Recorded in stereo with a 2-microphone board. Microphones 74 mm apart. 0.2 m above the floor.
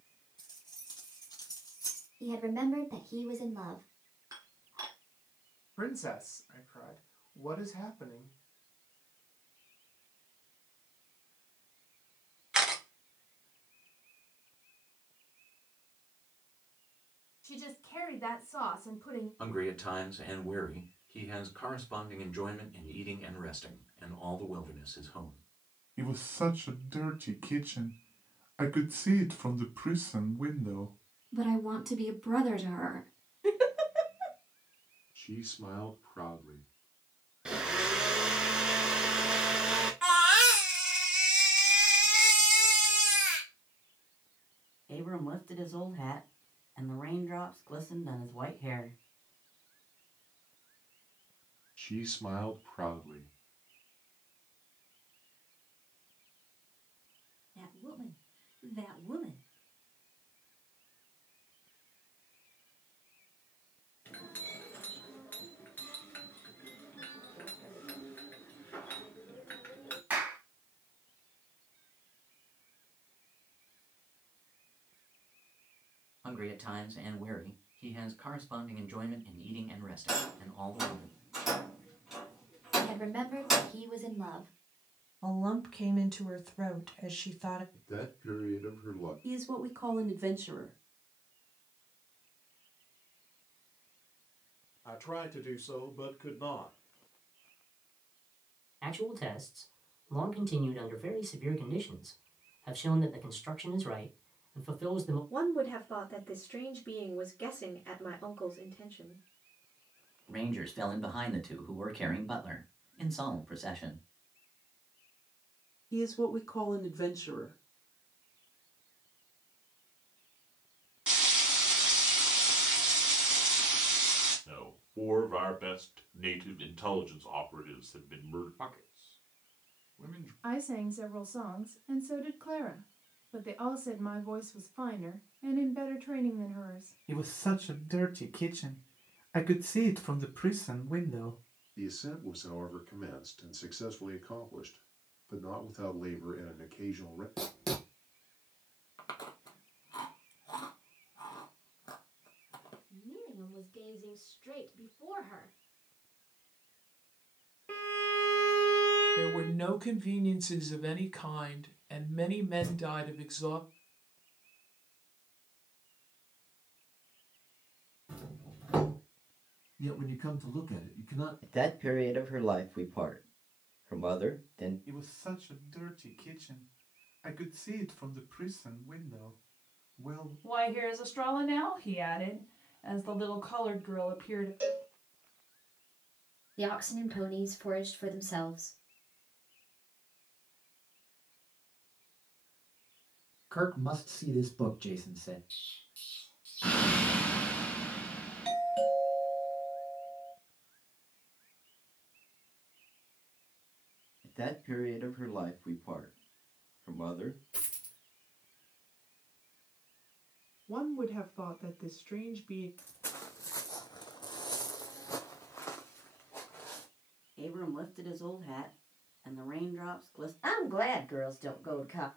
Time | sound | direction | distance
0.4 | keys jangling | 70° left (ahead or behind) | 2 m
2.2 | a woman speaking | 40° right (ahead or behind) | 1.3 m
4.3 | dishes clattering | 50° right (ahead or behind) | 2 m
5.8 | a man speaking | 45° left (ahead or behind) | 1.7 m
12.5 | a camera shutter | 10° right (ahead or behind) | 1.3 m
17.4 | a woman speaking | 40° left (ahead or behind) | 2 m
19.4 | a man speaking | 10° left (ahead or behind) | 2.5 m
26.0 | a man speaking | 25° right (ahead or behind) | 1.1 m
31.3 | a woman speaking | 5° right (ahead or behind) | 2 m
33.4 | a giggle | 5° right (ahead or behind) | 1.0 m
35.1 | a man speaking | 25° left (ahead or behind) | 2.5 m
37.5 | a blender | 10° right (ahead or behind) | 1.1 m
40.0 | a baby crying | 10° right (ahead or behind) | 1.8 m
44.9 | a man speaking | 25° left (ahead or behind) | 1.6 m
51.8 | a man speaking | 15° left (ahead or behind) | 1.1 m
57.5 | a woman speaking | 5° left (ahead or behind) | 1.4 m
64.0 | a clink | 25° left (ahead or behind) | 1.5 m
70.1 | a clap | 25° right (ahead or behind) | 1.4 m
76.2 | a man speaking | 20° right (ahead or behind) | 1.5 m
80.1 | a rattle | 5° right (ahead or behind) | 2 m
82.8 | a woman speaking | 20° right (ahead or behind) | 1.3 m
85.2 | a woman speaking | 5° left (ahead or behind) | 1.3 m
87.7 | a man speaking | 45° left (ahead or behind) | 1.8 m
89.2 | a woman speaking | 35° right (ahead or behind) | 1.3 m
94.8 | a man speaking | 35° left (ahead or behind) | 1.3 m
98.8 | a man speaking | centre (ahead or behind) | 1.8 m
105.3 | a woman speaking | 15° left (ahead or behind) | 2.5 m
110.3 | a man speaking | 5° left (ahead or behind) | 1.6 m
115.9 | a woman speaking | 50° left (ahead or behind) | 1.9 m
121.1 | frying | 15° right (ahead or behind) | 2 m
124.5 | a man speaking | 15° right (ahead or behind) | 1.5 m
128.6 | a man speaking | 25° right (ahead or behind) | 1.3 m
130.4 | a woman speaking | 20° right (ahead or behind) | 1.5 m
137.1 | a man speaking | 25° left (ahead or behind) | 1.0 m
141.8 | a man speaking | centre (ahead or behind) | 2.0 m
147.4 | writing | 5° left (ahead or behind) | 1.6 m
149.0 | chewing | 65° left (ahead or behind) | 0.8 m
152.9 | a woman speaking | 15° left (ahead or behind) | 3 m
157.7 | a violin | 25° left (ahead or behind) | 1.3 m
159.2 | a woman speaking | 5° left (ahead or behind) | 1.0 m
162.6 | a thud | 55° left (ahead or behind) | 1.8 m
168.1 | a doorbell | 15° right (ahead or behind) | 2 m
169.8 | a man speaking | 40° left (ahead or behind) | 2.5 m
171.4 | a man speaking | 15° right (ahead or behind) | 1.0 m
174.9 | a man speaking | 15° right (ahead or behind) | 1.8 m
180.4 | a woman speaking | 20° left (ahead or behind) | 1.1 m
184.6 | a cowbell | 25° right (ahead or behind) | 1.5 m
186.6 | a woman speaking | 20° left (ahead or behind) | 2.5 m
193.5 | a man speaking | 15° left (ahead or behind) | 1.9 m
195.5 | an explosion | 20° left (ahead or behind) | 1.0 m
198.4 | a doorbell | 10° left (ahead or behind) | 1.4 m
204.2 | a man speaking | 20° left (ahead or behind) | 1.3 m
207.5 | a dropped coin | 15° right (ahead or behind) | 2 m
210.7 | a woman speaking | 15° left (ahead or behind) | 1.6 m
212.8 | footsteps | 30° left (ahead or behind) | 0.9 m
217.4 | a man speaking | 5° right (ahead or behind) | 2.5 m
220.4 | a woman speaking | 35° left (ahead or behind) | 1.6 m